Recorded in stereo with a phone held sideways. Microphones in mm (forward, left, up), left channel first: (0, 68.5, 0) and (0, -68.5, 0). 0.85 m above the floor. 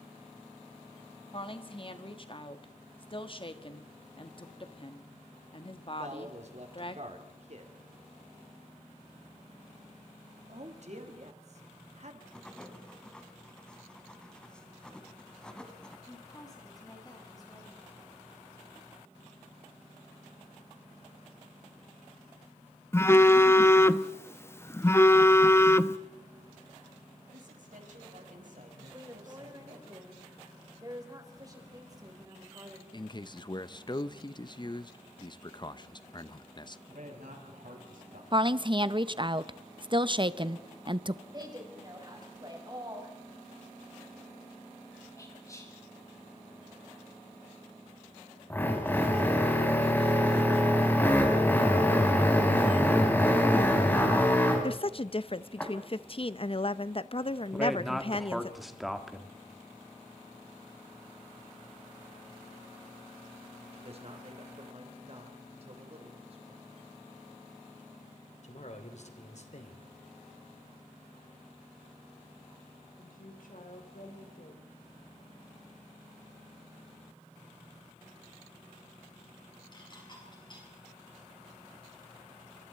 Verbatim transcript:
Pauling's hand reached out, still shaken, and took the pin, and his body Ball was left dragged. To guard. Kid. Oh dear, yes. How impossible to know that as well. This extension of insight. There is not sufficient heat taken on the part of. In cases where stove heat is used, these precautions are not necessary. Pauling's hand reached out, still shaken, and took. They didn't know how to play at all. There's such a difference between fifteen and eleven that brothers are never companions. Not the heart to stop him. Does not make up their mind not until the little ones grow. Tomorrow he was to be in Spain. You child, let me go.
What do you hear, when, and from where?
1.3 s a woman speaking: 40° left (ahead or behind), 1.8 m
6.0 s a man speaking: 55° right (ahead or behind), 3 m
10.5 s a man speaking: 55° right (ahead or behind), 2.5 m
12.3 s writing: 5° left (ahead or behind), 2 m
16.1 s a woman speaking: 30° left (ahead or behind), 7 m
22.9 s a phone buzzing: 20° left (ahead or behind), 0.6 m
27.3 s a man speaking: 65° right (ahead or behind), 5.5 m
28.8 s a woman speaking: 25° right (ahead or behind), 4 m
32.9 s a man speaking: 35° left (ahead or behind), 0.8 m
36.9 s a man speaking: 80° right, 6.5 m
38.3 s a woman speaking: 35° right (ahead or behind), 0.7 m
41.3 s a woman speaking: 30° right (ahead or behind), 6 m
45.2 s whispering: 25° left (ahead or behind), 6.5 m
48.5 s a drill: 15° left (ahead or behind), 3 m
54.6 s a woman speaking: 45° left (ahead or behind), 0.6 m
57.5 s a man speaking: centre (ahead or behind), 1.9 m
63.7 s a man speaking: 45° right (ahead or behind), 3.5 m
68.4 s a man speaking: 55° left (ahead or behind), 3 m
73.0 s a woman speaking: 75° left (ahead or behind), 3.5 m
79.7 s dishes clattering: 35° left (ahead or behind), 6.5 m